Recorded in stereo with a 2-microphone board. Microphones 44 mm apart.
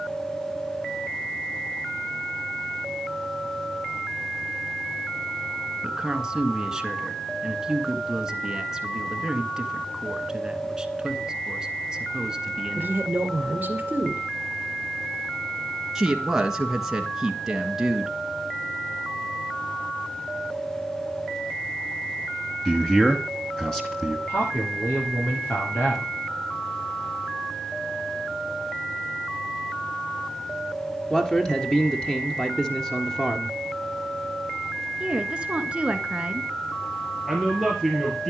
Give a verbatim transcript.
But Carl soon reassured her, and a few good blows of the axe revealed a very different core to that which Teufelsbürst supposed to be in it. But he had no arms or food. She it was who had said, "Keep damn dude." "Do you hear?" asked Cleve. Popularly, a woman found out. Watford had been detained by business on the farm. "Here, this won't do," I cried. "I know nothing of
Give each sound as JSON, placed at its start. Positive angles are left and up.
{"t": 5.8, "sound": "a man speaking", "side_deg": -15, "distance_m": 1.4}
{"t": 12.8, "sound": "a woman speaking", "side_deg": -40, "distance_m": 1.8}
{"t": 15.9, "sound": "a woman speaking", "side_deg": -10, "distance_m": 1.7}
{"t": 22.6, "sound": "a man speaking", "side_deg": 10, "distance_m": 1.6}
{"t": 24.3, "sound": "a man speaking", "side_deg": 45, "distance_m": 8.0}
{"t": 31.1, "sound": "a man speaking", "side_deg": 20, "distance_m": 1.7}
{"t": 35.0, "sound": "a woman speaking", "side_deg": -25, "distance_m": 1.2}
{"t": 37.3, "sound": "a man speaking", "side_deg": 5, "distance_m": 3.0}